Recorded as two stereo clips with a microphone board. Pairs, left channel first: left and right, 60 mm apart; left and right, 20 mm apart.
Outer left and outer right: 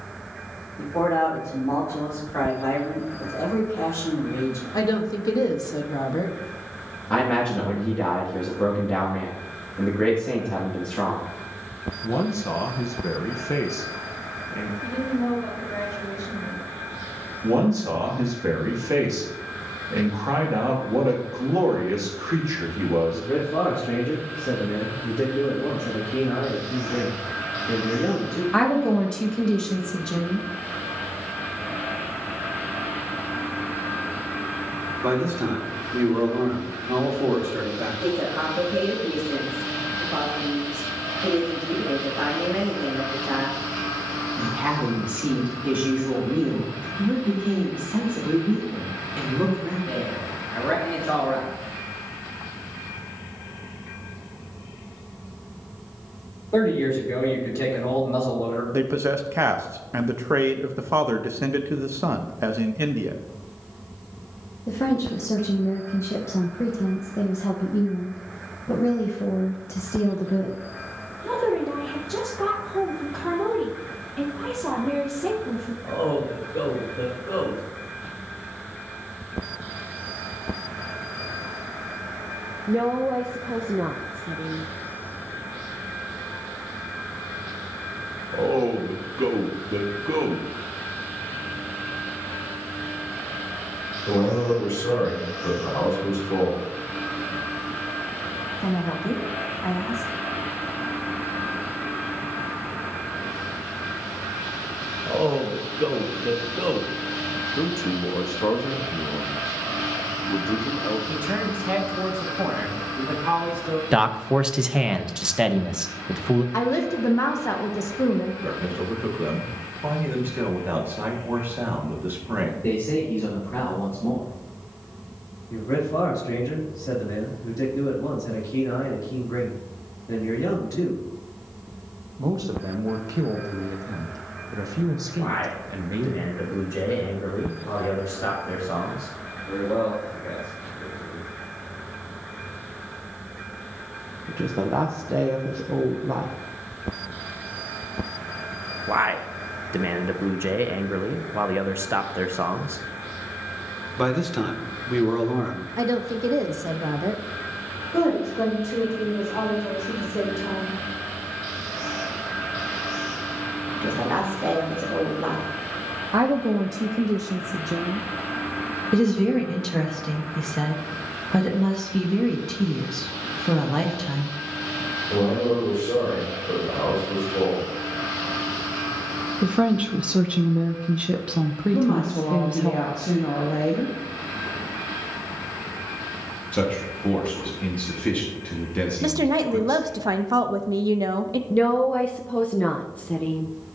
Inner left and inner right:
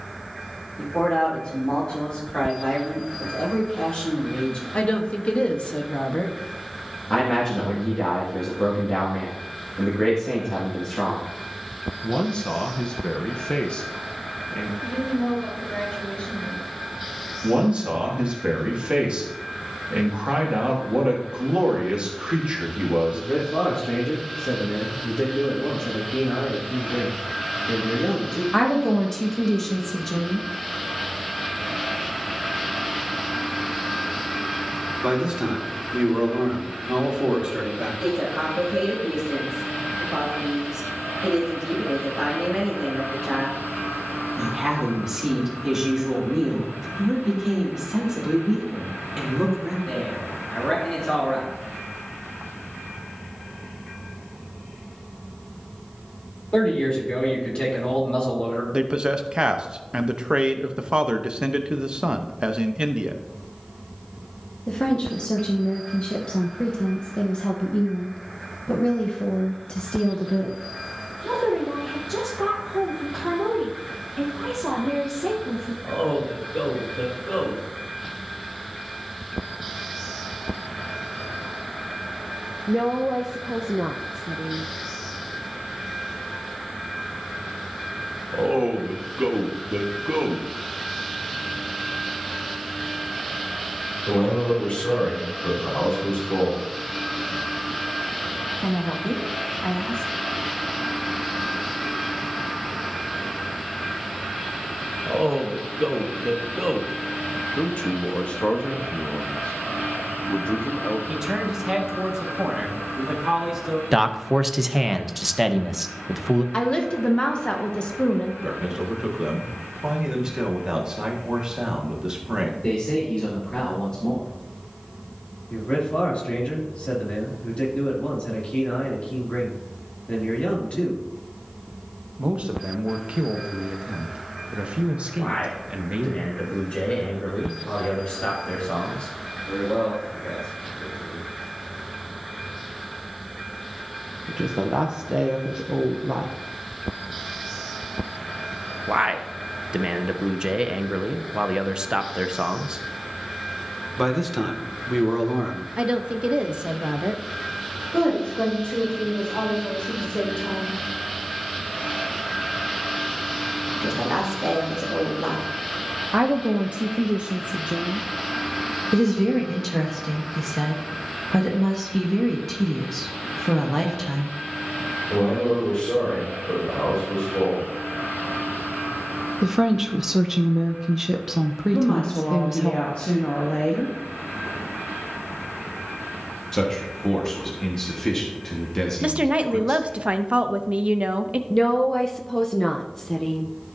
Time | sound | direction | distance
0.8 | a man speaking | 55° left (ahead or behind) | 3.5 m
4.7 | a woman speaking | 75° left (ahead or behind) | 1.1 m
7.1 | a man speaking | 25° left (ahead or behind) | 1.8 m
12.0 | a man speaking | 50° left (ahead or behind) | 0.8 m
14.8 | a woman speaking | 65° left (ahead or behind) | 3 m
17.4 | a man speaking | 65° right (ahead or behind) | 2 m
23.1 | a man speaking | 50° left (ahead or behind) | 1.6 m
28.5 | a woman speaking | 15° left (ahead or behind) | 1.3 m
35.0 | a man speaking | 60° right (ahead or behind) | 2.5 m
38.0 | a woman speaking | 35° right (ahead or behind) | 1.9 m
44.4 | a woman speaking | 30° right (ahead or behind) | 2 m
49.9 | a man speaking | 30° left (ahead or behind) | 2.0 m
56.5 | a man speaking | 55° left (ahead or behind) | 3 m
58.7 | a man speaking | 45° right (ahead or behind) | 0.7 m
64.7 | a woman speaking | 50° left (ahead or behind) | 0.8 m
71.2 | a woman speaking | 5° left (ahead or behind) | 1.1 m
75.8 | a man speaking | 60° left (ahead or behind) | 4 m
82.7 | a woman speaking | 30° right (ahead or behind) | 0.5 m
88.3 | a man speaking | 80° right | 1.2 m
94.1 | a man speaking | 70° left (ahead or behind) | 4 m
98.6 | a woman speaking | 55° left (ahead or behind) | 1.2 m
105.0 | a man speaking | 25° right (ahead or behind) | 1.1 m
107.6 | a man speaking | 75° left (ahead or behind) | 1.0 m
111.1 | a man speaking | 30° right (ahead or behind) | 1.6 m
113.9 | a man speaking | 10° right (ahead or behind) | 0.6 m
116.5 | a woman speaking | 55° left (ahead or behind) | 1.1 m
118.4 | a man speaking | 35° right (ahead or behind) | 1.6 m
122.6 | a man speaking | 50° left (ahead or behind) | 3.5 m
125.5 | a man speaking | 75° left (ahead or behind) | 2.5 m
132.2 | a man speaking | 75° right (ahead or behind) | 0.9 m
135.2 | a man speaking | 70° left (ahead or behind) | 2 m
139.5 | a man speaking | 75° left (ahead or behind) | 2.5 m
144.3 | a woman speaking | 45° right (ahead or behind) | 0.7 m
148.9 | a man speaking | 40° right (ahead or behind) | 0.6 m
154.0 | a man speaking | centre (ahead or behind) | 0.8 m
155.8 | a woman speaking | 60° right (ahead or behind) | 0.7 m
157.9 | a woman speaking | 65° left (ahead or behind) | 4.5 m
163.7 | a woman speaking | 30° right (ahead or behind) | 2.5 m
166.1 | a woman speaking | 70° right (ahead or behind) | 0.5 m
168.9 | a woman speaking | 10° left (ahead or behind) | 1.1 m
175.1 | a man speaking | 75° left (ahead or behind) | 4 m
179.4 | a woman speaking | 15° right (ahead or behind) | 0.6 m
181.7 | a woman speaking | 85° left | 1.1 m
186.5 | a man speaking | 20° left (ahead or behind) | 1.4 m
189.0 | a woman speaking | 85° right | 0.6 m
191.5 | a woman speaking | 25° left (ahead or behind) | 0.6 m